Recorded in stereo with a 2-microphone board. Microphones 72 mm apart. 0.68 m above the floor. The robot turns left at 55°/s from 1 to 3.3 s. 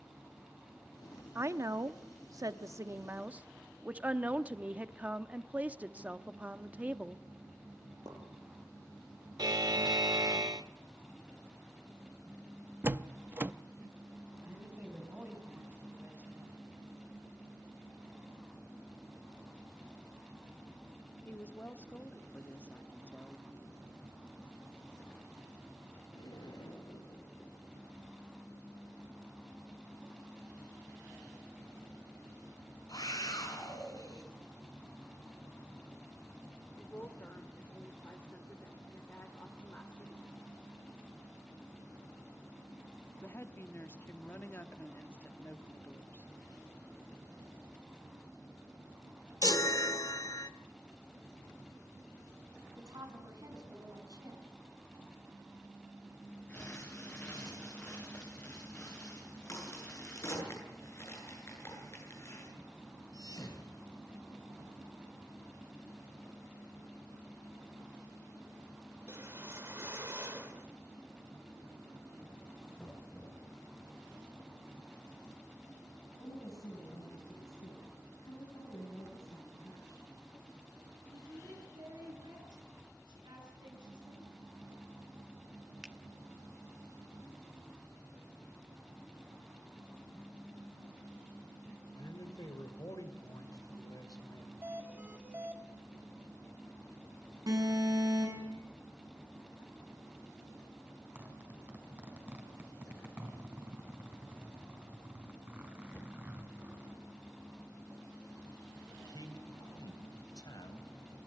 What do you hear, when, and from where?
1.4 s a woman speaking: 45° right, 0.8 m; by 7.2 s 155° right, 0.8 m
8.1 s a pop: 75° right (ahead or behind), 6.5 m
9.4 s a buzzer: 60° right (ahead or behind), 0.7 m
12.8 s a door slam: 30° right (ahead or behind), 0.5 m
14.4 s a man speaking: 30° right (ahead or behind), 5 m
21.2 s a woman speaking: 30° left (ahead or behind), 0.9 m
26.1 s an explosion: 75° left (ahead or behind), 2 m
32.9 s a scream: 60° left (ahead or behind), 8.5 m
36.8 s a woman speaking: 30° left (ahead or behind), 1.7 m
43.2 s a woman speaking: 30° left (ahead or behind), 1.1 m
49.4 s a chime: 60° left (ahead or behind), 0.9 m
52.8 s a woman speaking: 60° right (ahead or behind), 5.5 m
56.5 s crumpling: 25° left (ahead or behind), 9.5 m
59.5 s a crack: 40° left (ahead or behind), 8.5 m
63.1 s a thud: 60° left (ahead or behind), 5 m
69.0 s a whoosh: 35° right (ahead or behind), 3 m
72.8 s knocking: 15° left (ahead or behind), 8.5 m
76.2 s a woman speaking: 80° left, 5 m
81.1 s a woman speaking: 85° right, 9 m
85.8 s a finger snap: 5° right (ahead or behind), 1.0 m
92.0 s a man speaking: 70° left (ahead or behind), 2.5 m
94.6 s a doorbell: 30° right (ahead or behind), 2.5 m
97.5 s an alarm: 55° right (ahead or behind), 7.5 m
101.2 s a zipper: 25° right (ahead or behind), 4 m
105.9 s a cupboard door: 30° left (ahead or behind), 0.5 m
108.9 s a man speaking: 80° left, 3 m